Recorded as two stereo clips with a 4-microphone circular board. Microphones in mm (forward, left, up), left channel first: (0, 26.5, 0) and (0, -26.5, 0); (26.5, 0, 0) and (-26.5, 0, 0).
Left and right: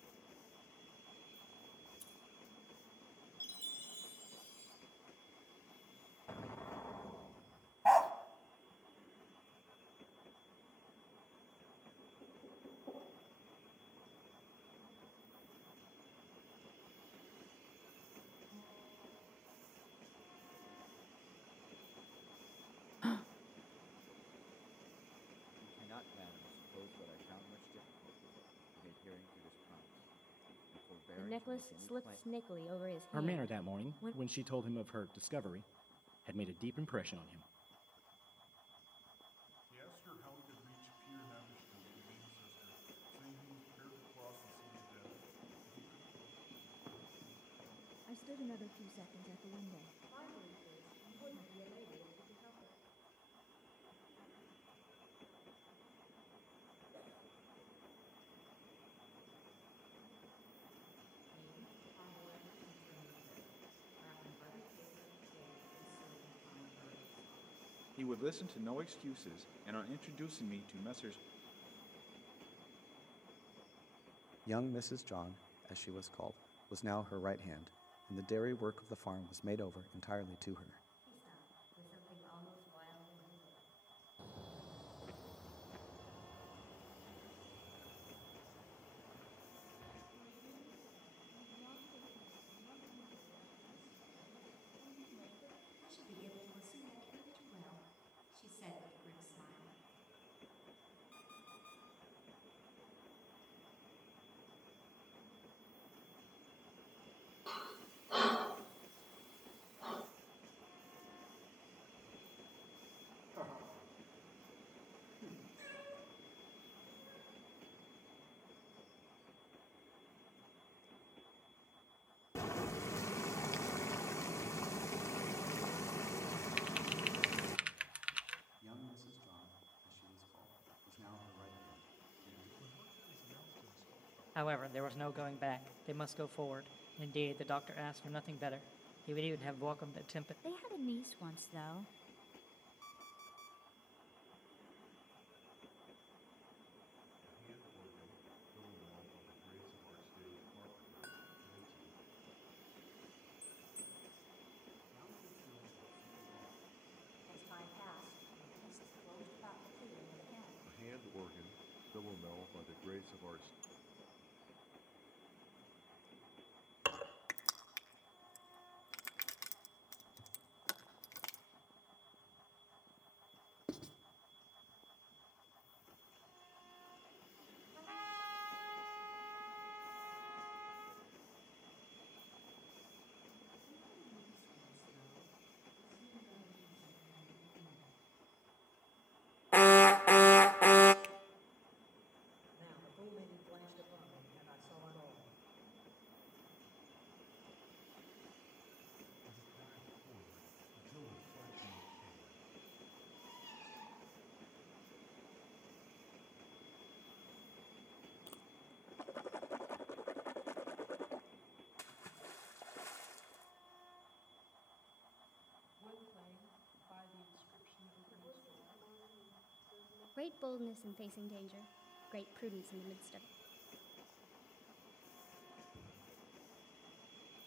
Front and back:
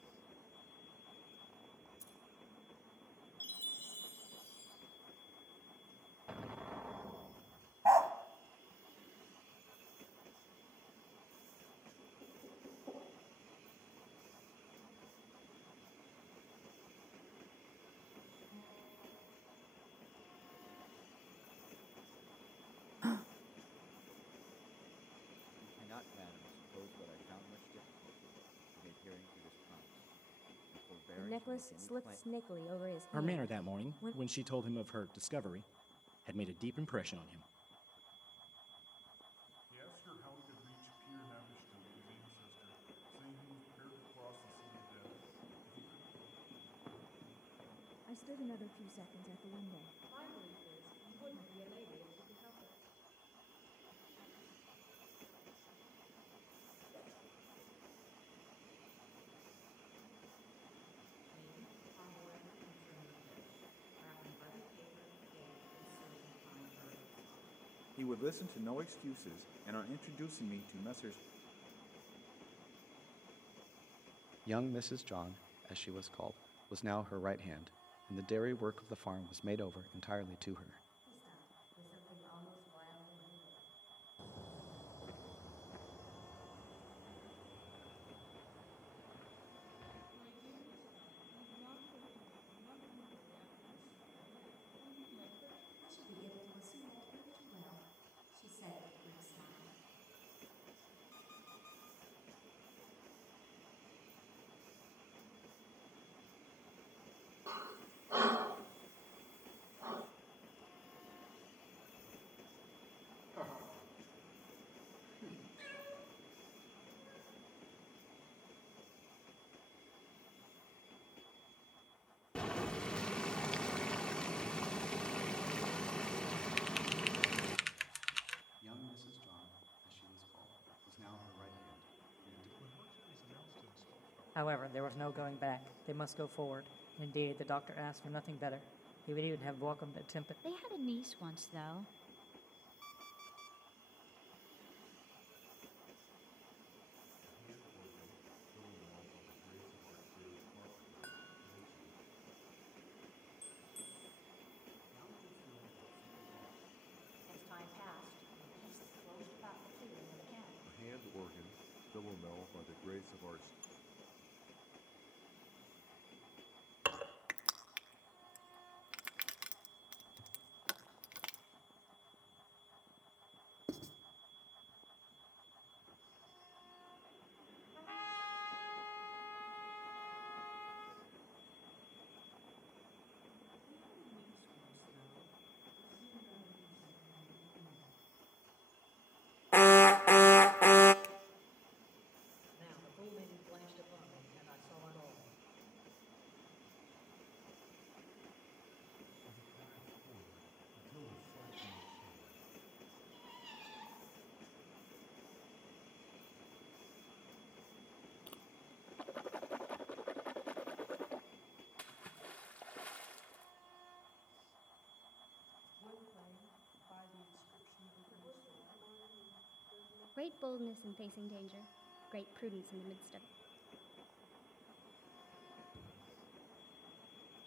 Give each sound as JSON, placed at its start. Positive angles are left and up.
{"t": 1.8, "sound": "scissors", "azimuth_deg": 0, "distance_m": 5.5}
{"t": 3.4, "sound": "a chime", "azimuth_deg": 45, "distance_m": 5.0}
{"t": 6.3, "sound": "an explosion", "azimuth_deg": 110, "distance_m": 1.3}
{"t": 7.8, "sound": "a dog barking", "azimuth_deg": 180, "distance_m": 1.9}
{"t": 12.0, "sound": "knocking", "azimuth_deg": 90, "distance_m": 10.0}
{"t": 18.5, "sound": "a guitar", "azimuth_deg": -45, "distance_m": 8.0}
{"t": 23.0, "sound": "a gasp", "azimuth_deg": 155, "distance_m": 0.5}
{"t": 25.6, "sound": "a man speaking", "azimuth_deg": 50, "distance_m": 1.3}
{"t": 31.2, "sound": "a woman speaking", "azimuth_deg": 25, "distance_m": 1.2}
{"t": 33.1, "sound": "a man speaking", "azimuth_deg": -115, "distance_m": 0.6}
{"t": 39.7, "sound": "a man speaking", "azimuth_deg": 45, "distance_m": 5.0}
{"t": 45.0, "sound": "running footsteps", "azimuth_deg": -40, "distance_m": 9.0}
{"t": 48.1, "sound": "a woman speaking", "azimuth_deg": 25, "distance_m": 1.5}
{"t": 50.1, "sound": "a woman speaking", "azimuth_deg": 90, "distance_m": 4.5}
{"t": 56.9, "sound": "a whoosh", "azimuth_deg": -40, "distance_m": 5.0}
{"t": 61.3, "sound": "a woman speaking", "azimuth_deg": 60, "distance_m": 9.0}
{"t": 68.0, "sound": "a man speaking", "azimuth_deg": -20, "distance_m": 1.2}
{"t": 74.5, "sound": "a man speaking", "azimuth_deg": 110, "distance_m": 0.5}
{"t": 81.1, "sound": "a woman speaking", "azimuth_deg": 25, "distance_m": 8.5}
{"t": 84.2, "sound": "footsteps", "azimuth_deg": -35, "distance_m": 2.0}
{"t": 90.2, "sound": "a woman speaking", "azimuth_deg": 95, "distance_m": 5.5}
{"t": 95.8, "sound": "a woman speaking", "azimuth_deg": 15, "distance_m": 8.0}
{"t": 101.1, "sound": "an alarm clock", "azimuth_deg": 25, "distance_m": 6.0}
{"t": 107.5, "sound": "breathing", "azimuth_deg": 180, "distance_m": 1.2}
{"t": 112.0, "sound": "keys jangling", "azimuth_deg": -50, "distance_m": 3.5}
{"t": 113.3, "sound": "laughter", "azimuth_deg": -100, "distance_m": 3.0}
{"t": 115.6, "sound": "a cat meowing", "azimuth_deg": -70, "distance_m": 7.5}
{"t": 122.3, "sound": "boiling", "azimuth_deg": 70, "distance_m": 1.0}
{"t": 126.6, "sound": "typing on a keyboard", "azimuth_deg": -85, "distance_m": 0.6}
{"t": 128.6, "sound": "a man speaking", "azimuth_deg": -80, "distance_m": 6.5}
{"t": 132.6, "sound": "a man speaking", "azimuth_deg": 70, "distance_m": 4.5}
{"t": 134.3, "sound": "a man speaking", "azimuth_deg": 15, "distance_m": 0.9}
{"t": 140.4, "sound": "a woman speaking", "azimuth_deg": 115, "distance_m": 0.7}
{"t": 142.8, "sound": "an alarm clock", "azimuth_deg": 75, "distance_m": 3.5}
{"t": 147.3, "sound": "a man speaking", "azimuth_deg": -20, "distance_m": 7.0}
{"t": 151.0, "sound": "a chime", "azimuth_deg": -50, "distance_m": 1.4}
{"t": 153.4, "sound": "a bell", "azimuth_deg": -85, "distance_m": 2.0}
{"t": 154.9, "sound": "a man speaking", "azimuth_deg": -45, "distance_m": 8.5}
{"t": 157.3, "sound": "a woman speaking", "azimuth_deg": 65, "distance_m": 5.5}
{"t": 160.7, "sound": "a man speaking", "azimuth_deg": -35, "distance_m": 1.3}
{"t": 163.6, "sound": "dishes clattering", "azimuth_deg": -130, "distance_m": 2.0}
{"t": 167.3, "sound": "crushing", "azimuth_deg": 110, "distance_m": 1.1}
{"t": 173.7, "sound": "writing", "azimuth_deg": -165, "distance_m": 0.8}
{"t": 177.8, "sound": "a trumpet", "azimuth_deg": -50, "distance_m": 5.0}
{"t": 183.7, "sound": "a woman speaking", "azimuth_deg": 130, "distance_m": 3.0}
{"t": 185.8, "sound": "a woman speaking", "azimuth_deg": -50, "distance_m": 9.0}
{"t": 189.5, "sound": "an alarm", "azimuth_deg": 40, "distance_m": 0.7}
{"t": 191.0, "sound": "a finger snap", "azimuth_deg": -15, "distance_m": 1.2}
{"t": 192.6, "sound": "a man speaking", "azimuth_deg": -85, "distance_m": 4.0}
{"t": 199.3, "sound": "a man speaking", "azimuth_deg": -20, "distance_m": 5.0}
{"t": 201.5, "sound": "a squeak", "azimuth_deg": 95, "distance_m": 5.5}
{"t": 208.3, "sound": "a whoosh", "azimuth_deg": 60, "distance_m": 0.6}
{"t": 211.8, "sound": "a splash", "azimuth_deg": 60, "distance_m": 1.8}
{"t": 215.8, "sound": "a woman speaking", "azimuth_deg": -25, "distance_m": 5.5}
{"t": 218.1, "sound": "a woman speaking", "azimuth_deg": 110, "distance_m": 4.0}
{"t": 220.2, "sound": "a woman speaking", "azimuth_deg": 160, "distance_m": 0.8}
{"t": 225.7, "sound": "a thud", "azimuth_deg": -80, "distance_m": 7.0}